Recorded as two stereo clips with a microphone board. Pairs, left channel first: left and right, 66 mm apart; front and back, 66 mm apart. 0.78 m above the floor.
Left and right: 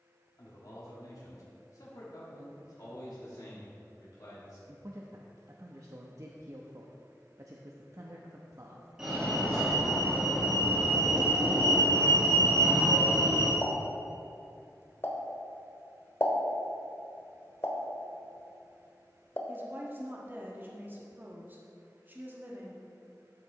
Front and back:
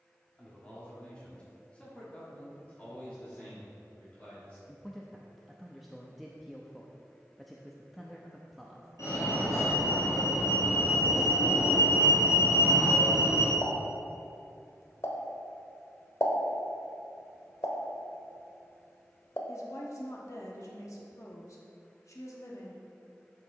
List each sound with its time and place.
0.4 s a man speaking: 70° left, 1.5 m
2.6 s a man speaking: 70° left, 2 m
4.7 s a man speaking: 90° right, 0.7 m
9.0 s a fire alarm: 10° right, 2.5 m
13.6 s a pop: 40° left, 0.9 m
19.5 s a woman speaking: 30° right, 1.1 m